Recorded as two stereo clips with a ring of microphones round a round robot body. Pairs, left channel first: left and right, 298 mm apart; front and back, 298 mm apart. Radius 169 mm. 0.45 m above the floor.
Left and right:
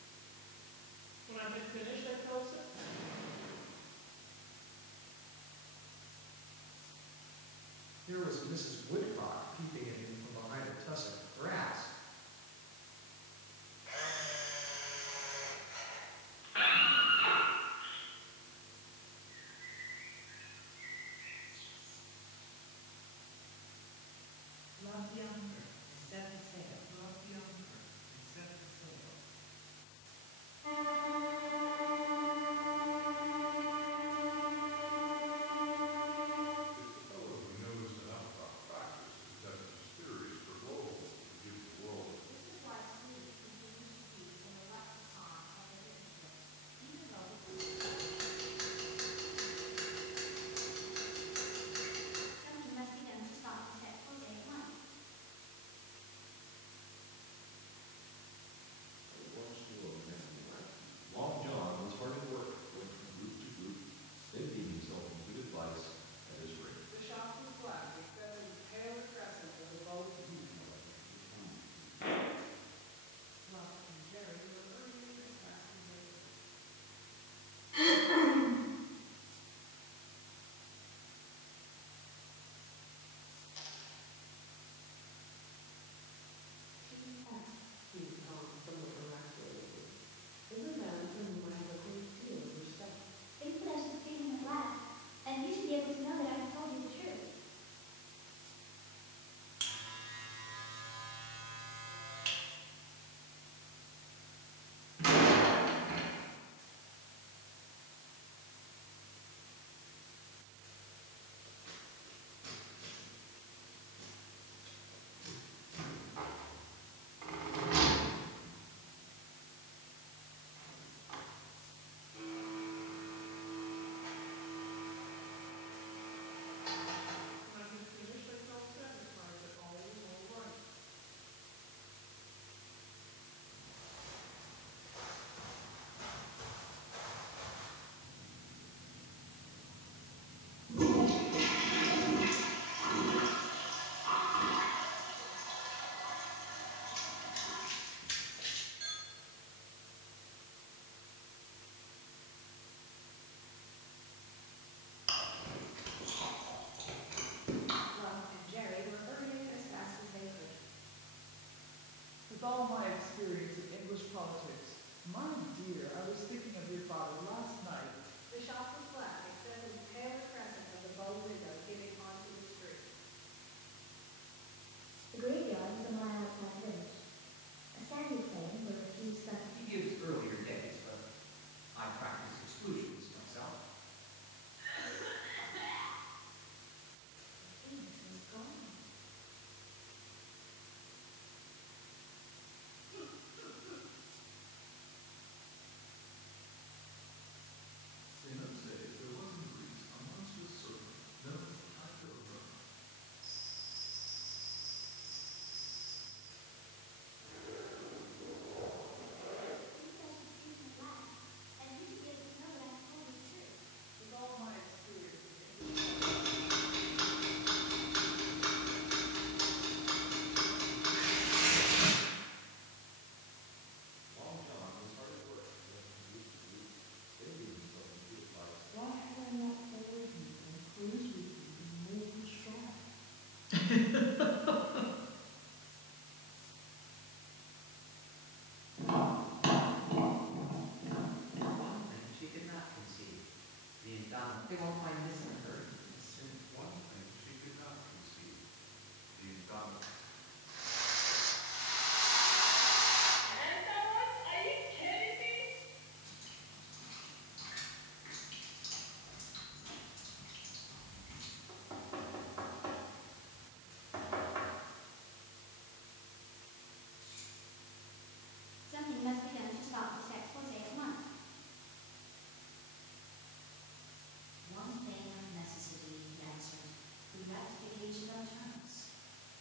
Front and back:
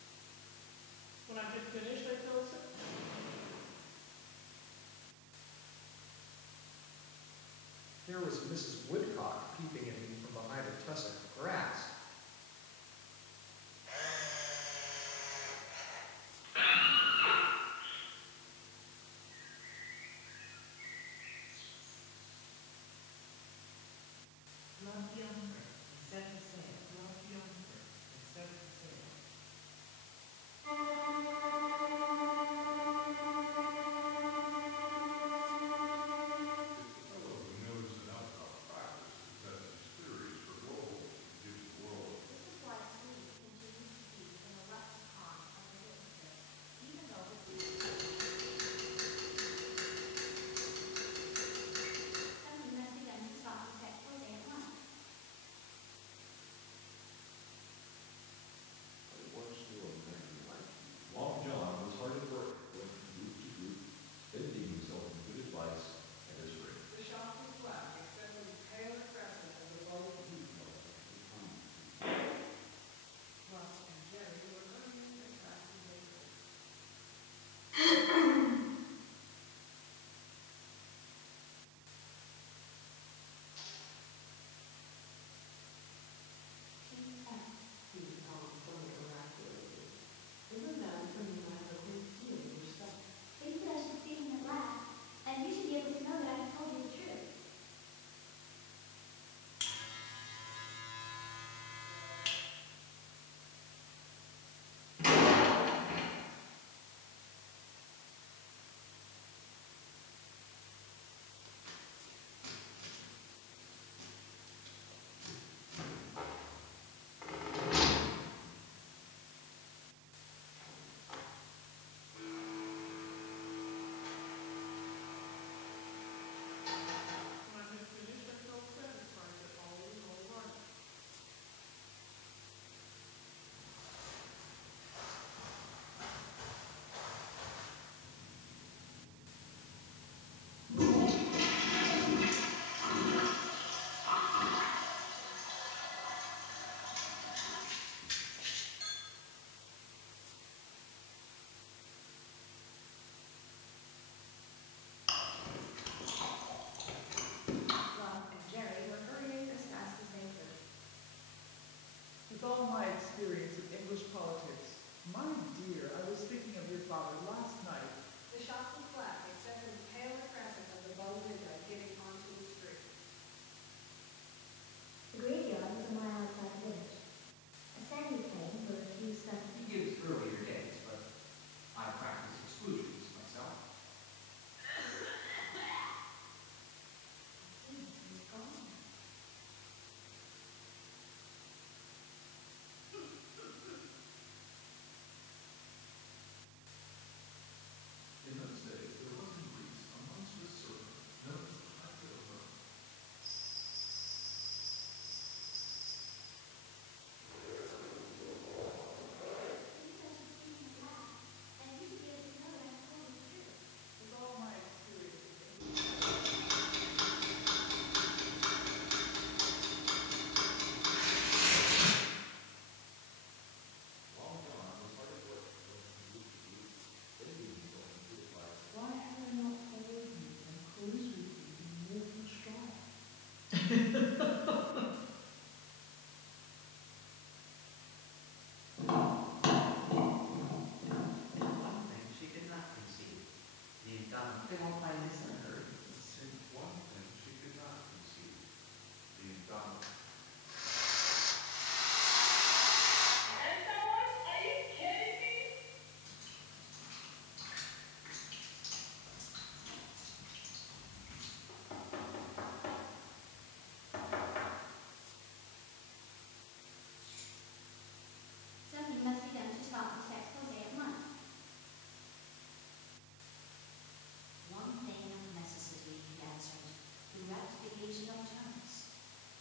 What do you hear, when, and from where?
1.3 s a woman speaking: 130° right, 0.8 m
2.7 s an explosion: 165° right, 1.0 m
8.1 s a man speaking: 85° right, 0.8 m
13.8 s a camera shutter: 100° left, 1.7 m
16.4 s a scream: 50° left, 1.1 m
19.3 s a bird: 150° right, 1.6 m
24.8 s a man speaking: 45° left, 1.3 m
26.9 s a man speaking: 95° left, 1.0 m
30.6 s a violin: 125° left, 0.7 m
36.8 s a man speaking: 135° left, 1.2 m
42.3 s a woman speaking: 35° right, 1.6 m
47.5 s ticking: straight behind, 0.6 m
52.4 s a woman speaking: 95° left, 1.2 m
59.1 s a man speaking: 95° right, 0.8 m
61.1 s a man speaking: 80° left, 1.1 m
66.9 s a woman speaking: 160° right, 1.1 m
70.2 s a man speaking: 95° right, 0.9 m
72.0 s a pop: 115° left, 0.8 m
73.5 s a woman speaking: 120° right, 1.1 m
77.7 s throat clearing: 15° left, 0.7 m
83.6 s a dropped coin: 70° left, 0.6 m
86.8 s a woman speaking: 10° left, 1.2 m
93.4 s a woman speaking: straight ahead, 1.5 m
99.6 s a buzzer: 55° right, 0.7 m
105.0 s a door slam: 120° right, 0.6 m
111.5 s scissors: 150° right, 0.5 m
115.8 s a rattle: 90° right, 0.6 m
122.1 s a blender: 40° left, 1.4 m
127.5 s a woman speaking: 80° right, 1.3 m
133.4 s footsteps: 55° right, 1.1 m; by 137.9 s 60° left, 3 m
138.0 s a microwave: 50° left, 2.0 m
140.7 s a toilet flushing: 140° right, 0.9 m
146.9 s running footsteps: 150° left, 0.5 m; by 148.7 s 80° left, 1.3 m
148.8 s a clink: 160° right, 0.8 m
155.1 s chewing: 45° right, 1.1 m
157.9 s a woman speaking: 30° right, 1.1 m
162.3 s a woman speaking: 35° right, 0.7 m
168.3 s a woman speaking: 10° left, 1.2 m
175.1 s a woman speaking: 10° right, 1.0 m
179.5 s a man speaking: 50° left, 2.0 m
184.6 s a cough: 50° right, 0.9 m
187.4 s a woman speaking: 35° left, 1.5 m
192.9 s laughter: 135° right, 1.3 m
198.2 s a man speaking: 15° left, 1.4 m
203.2 s a bell: 130° right, 0.8 m
207.2 s a zipper: 55° right, 1.3 m
209.7 s a woman speaking: 95° left, 1.6 m
214.0 s a woman speaking: 30° left, 1.1 m
215.6 s ticking: straight behind, 0.7 m
220.9 s tearing paper: 140° right, 0.5 m
224.1 s a man speaking: 70° right, 1.2 m
228.7 s a woman speaking: 35° left, 0.8 m
233.5 s a giggle: 75° left, 0.5 m
238.8 s tapping: 65° right, 1.2 m
241.5 s a man speaking: 145° right, 1.0 m
244.5 s a woman speaking: 160° right, 1.4 m
246.5 s a man speaking: 85° left, 1.8 m
249.8 s crumpling: 65° right, 0.6 m
251.4 s a drill: 35° left, 1.5 m
253.2 s a shout: 50° left, 1.9 m
256.1 s dripping: 35° left, 1.9 m
261.5 s knocking: 20° right, 1.1 m
267.0 s keys jangling: 45° left, 1.1 m
268.7 s a woman speaking: 120° left, 0.8 m
274.4 s a woman speaking: 75° right, 1.2 m